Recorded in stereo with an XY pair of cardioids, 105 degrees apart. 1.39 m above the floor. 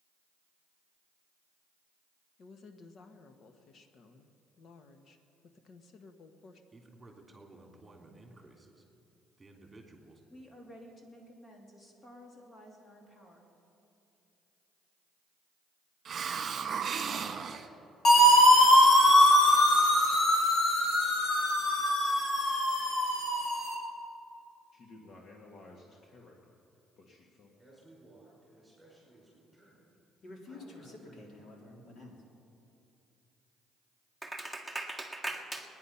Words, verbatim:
It was a desirable fishbone, large, with a considerable portion. Even where the total employment increases, the individuals. We are ready to make amends as far as it lies in our power. She did not analyze his character, but she felt. As we walked, and especially as we turned. He refused to reciprocate, however, when asked.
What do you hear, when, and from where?
2.4 s a woman speaking: 55° left, 1.3 m
6.7 s a man speaking: 15° right, 3 m
10.3 s a woman speaking: 35° left, 3.5 m
16.1 s a hiss: 45° right, 1.2 m
18.1 s a siren: 60° left, 4 m
24.7 s a man speaking: 55° left, 1.8 m
27.6 s a man speaking: 5° right, 6 m
30.2 s a man speaking: 55° left, 3.5 m
34.2 s a clap: 5° left, 1.8 m